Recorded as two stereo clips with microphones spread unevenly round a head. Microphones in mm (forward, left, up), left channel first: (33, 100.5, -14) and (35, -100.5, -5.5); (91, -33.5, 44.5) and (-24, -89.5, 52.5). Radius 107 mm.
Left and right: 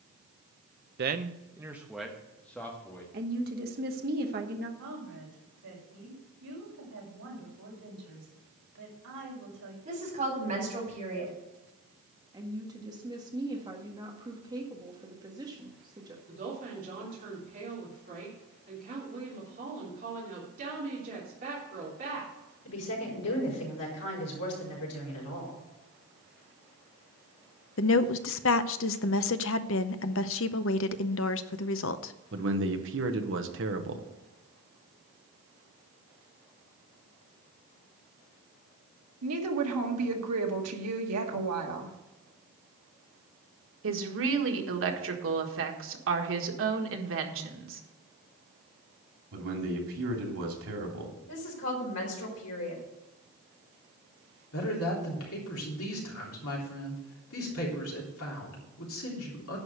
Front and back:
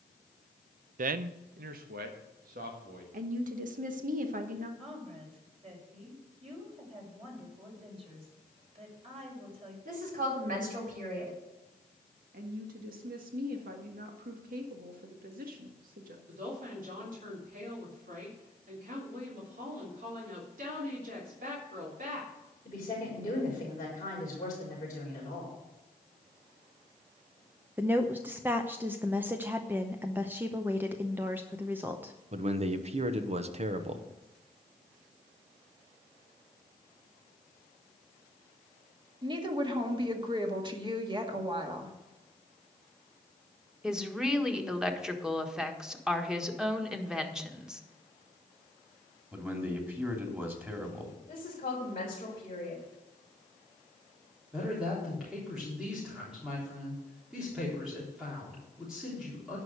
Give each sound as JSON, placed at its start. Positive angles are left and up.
{"t": 1.0, "sound": "a man speaking", "azimuth_deg": -135, "distance_m": 0.6}
{"t": 3.1, "sound": "a woman speaking", "azimuth_deg": -140, "distance_m": 1.2}
{"t": 4.8, "sound": "a woman speaking", "azimuth_deg": -110, "distance_m": 5.5}
{"t": 9.8, "sound": "a woman speaking", "azimuth_deg": -150, "distance_m": 4.5}
{"t": 12.3, "sound": "a woman speaking", "azimuth_deg": -165, "distance_m": 1.7}
{"t": 16.3, "sound": "a woman speaking", "azimuth_deg": -145, "distance_m": 3.0}
{"t": 22.6, "sound": "a woman speaking", "azimuth_deg": 95, "distance_m": 4.5}
{"t": 27.8, "sound": "a woman speaking", "azimuth_deg": 125, "distance_m": 0.6}
{"t": 32.3, "sound": "a man speaking", "azimuth_deg": -120, "distance_m": 1.0}
{"t": 39.2, "sound": "a woman speaking", "azimuth_deg": -100, "distance_m": 1.8}
{"t": 43.8, "sound": "a woman speaking", "azimuth_deg": -70, "distance_m": 1.6}
{"t": 49.3, "sound": "a man speaking", "azimuth_deg": -80, "distance_m": 3.0}
{"t": 51.3, "sound": "a woman speaking", "azimuth_deg": 90, "distance_m": 4.0}
{"t": 54.5, "sound": "a woman speaking", "azimuth_deg": 120, "distance_m": 3.5}